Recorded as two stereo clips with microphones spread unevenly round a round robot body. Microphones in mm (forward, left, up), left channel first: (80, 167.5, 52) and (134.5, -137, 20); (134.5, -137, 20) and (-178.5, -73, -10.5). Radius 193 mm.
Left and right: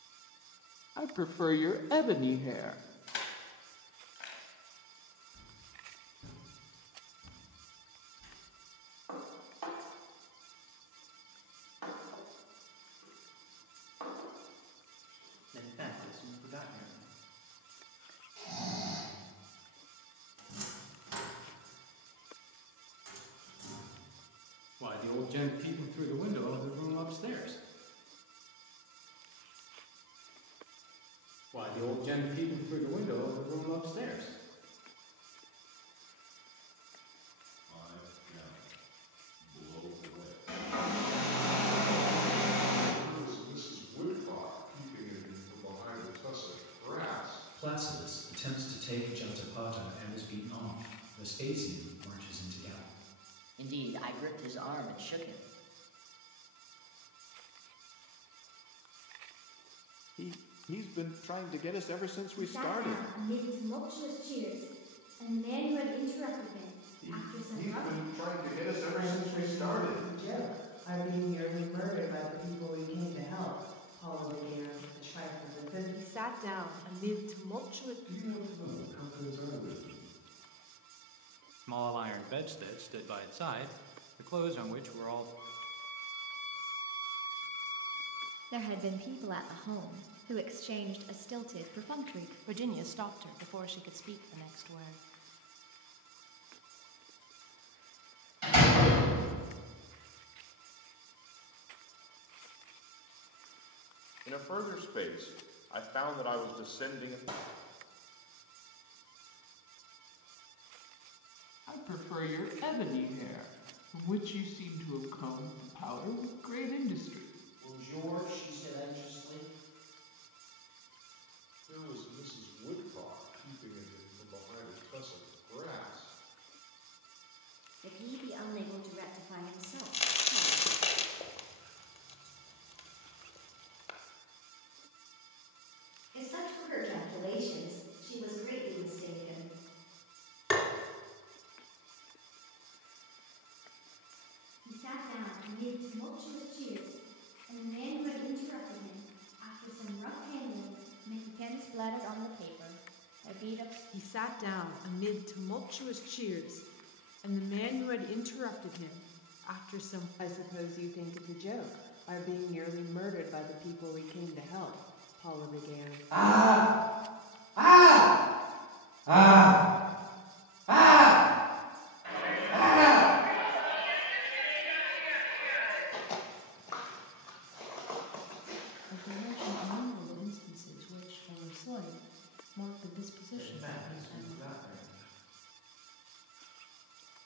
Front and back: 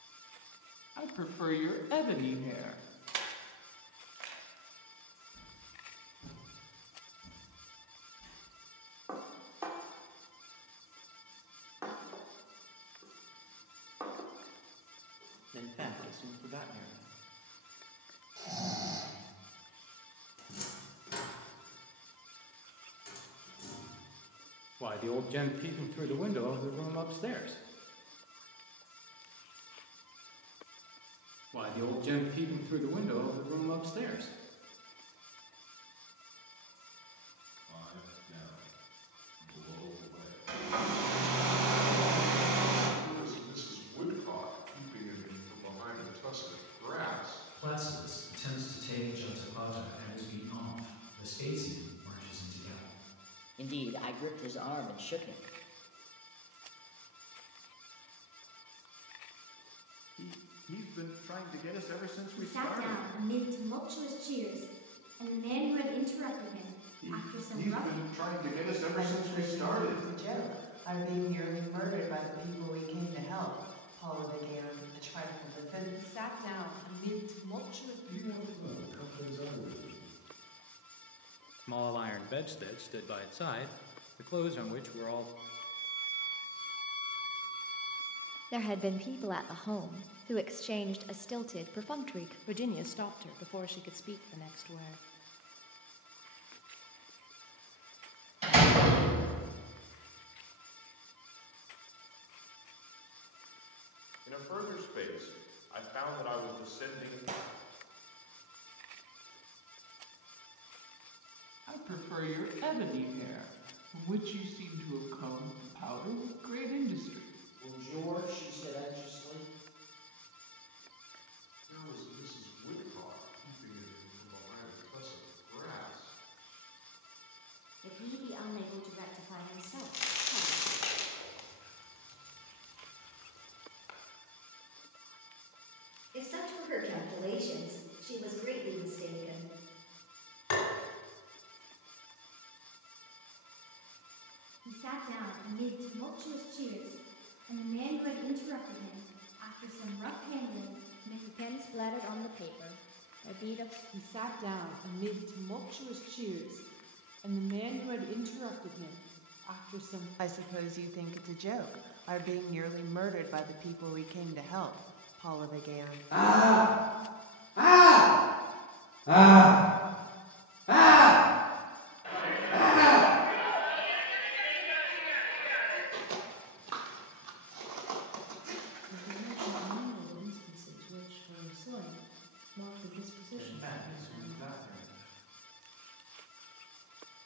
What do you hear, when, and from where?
1.0 s a woman speaking: 20° left, 0.6 m
3.1 s crushing: 160° left, 1.2 m
5.3 s a whoosh: 30° right, 4 m
9.1 s dishes clattering: 110° right, 1.9 m
15.5 s a man speaking: 135° right, 1.1 m
18.4 s snoring: 110° right, 1.8 m
20.4 s a cupboard door: 75° right, 1.8 m
24.8 s a man speaking: 100° right, 1.3 m
31.5 s a man speaking: 160° right, 1.4 m
37.7 s a man speaking: 120° right, 5 m
40.5 s a hair dryer: 170° right, 3 m
43.0 s a man speaking: 150° right, 3 m
47.6 s a man speaking: 5° right, 4 m
53.6 s a man speaking: 85° right, 1.1 m
60.2 s a man speaking: 30° left, 0.5 m
62.4 s a woman speaking: 160° right, 1.9 m
67.0 s a man speaking: 165° right, 1.7 m
69.0 s a woman speaking: straight behind, 3 m
75.9 s a woman speaking: straight ahead, 1.4 m
78.0 s a man speaking: 55° right, 5 m
81.7 s a man speaking: 70° right, 0.7 m
85.4 s a violin: 140° right, 1.9 m
88.5 s a woman speaking: 105° right, 0.6 m
92.5 s a woman speaking: 80° right, 0.6 m
98.4 s a door slam: 120° right, 5 m
104.3 s a man speaking: 25° left, 1.1 m
107.3 s a gunshot: 140° right, 1.0 m
111.7 s a woman speaking: 135° left, 0.9 m
117.6 s a man speaking: 85° right, 3.5 m
121.7 s a man speaking: 5° right, 2.5 m
127.8 s a woman speaking: 25° right, 1.2 m
129.6 s a crack: 25° left, 0.9 m
136.1 s a woman speaking: 130° right, 4.5 m
140.5 s tapping: 10° left, 2.5 m
144.7 s a woman speaking: 150° right, 1.8 m
151.3 s a woman speaking: 75° right, 0.7 m
153.9 s a woman speaking: 115° left, 0.6 m
160.2 s a woman speaking: 170° left, 0.6 m
166.1 s a scream: 75° right, 2.0 m
172.0 s a shout: 80° right, 4 m
175.9 s footsteps: 140° left, 1.1 m; by 179.8 s 160° right, 3 m
178.9 s a woman speaking: 130° left, 0.8 m
183.3 s a man speaking: 160° right, 3 m